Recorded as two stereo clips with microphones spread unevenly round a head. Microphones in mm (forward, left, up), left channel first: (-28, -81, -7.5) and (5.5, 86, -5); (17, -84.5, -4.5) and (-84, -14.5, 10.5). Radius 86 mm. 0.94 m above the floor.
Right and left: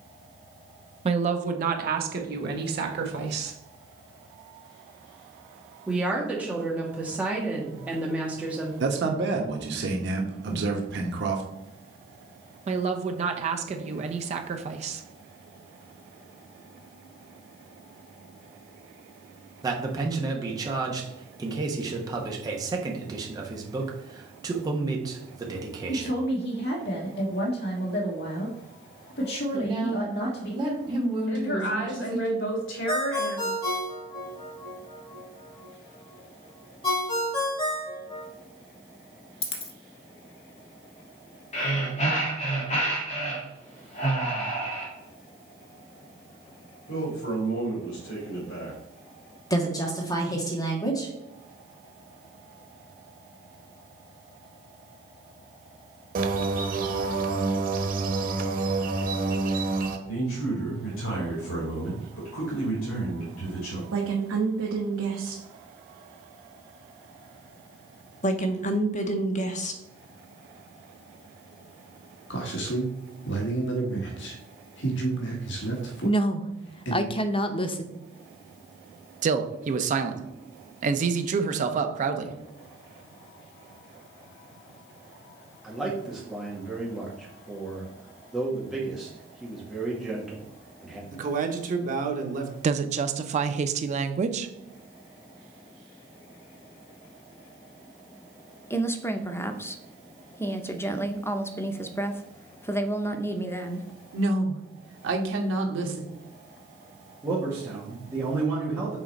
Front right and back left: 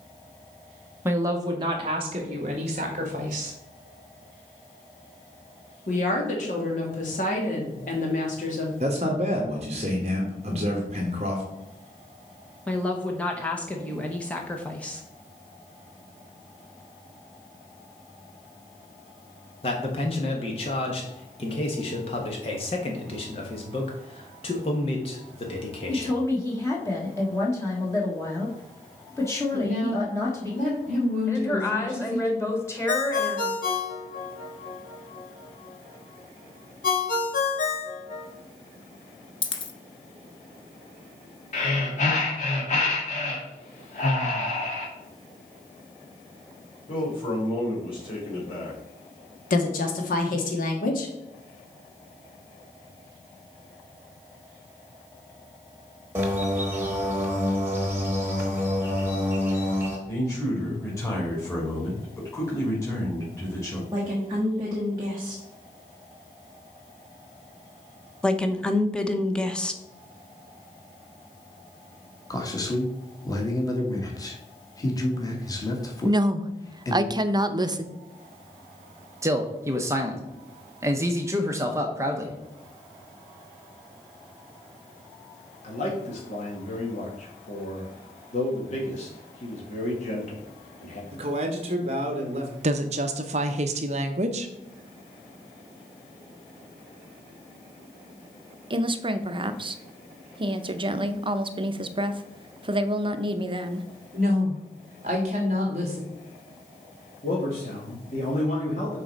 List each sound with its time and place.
1.1 s a woman speaking: 75° left, 0.7 m; by 3.5 s 100° left, 1.9 m
5.9 s a woman speaking: 5° right, 1.7 m
8.8 s a man speaking: 95° left, 1.4 m
12.7 s a woman speaking: 40° left, 0.8 m
19.6 s a man speaking: 10° left, 1.2 m
25.9 s a woman speaking: 95° right, 1.3 m
29.5 s a woman speaking: 10° left, 3 m
31.3 s a woman speaking: 100° right, 2 m
32.9 s a ringtone: 35° right, 3 m
39.4 s a dropped coin: 65° right, 1.1 m
41.5 s breathing: 50° right, 2 m
46.9 s a man speaking: 75° right, 3 m
49.5 s a woman speaking: 30° right, 1.4 m
56.1 s a bird: 80° left, 0.9 m
60.1 s a man speaking: 100° right, 2.5 m
63.9 s a woman speaking: 70° left, 1.3 m
68.2 s a woman speaking: 105° right, 0.9 m
72.3 s a man speaking: 90° right, 1.6 m
76.0 s a woman speaking: 155° right, 0.7 m
79.2 s a man speaking: 75° left, 0.8 m
85.6 s a man speaking: 10° right, 1.9 m
91.1 s a man speaking: 105° left, 1.1 m
92.6 s a woman speaking: 120° left, 0.6 m
98.7 s a woman speaking: 175° right, 0.6 m
104.1 s a woman speaking: 90° left, 1.6 m
107.2 s a man speaking: 5° left, 1.7 m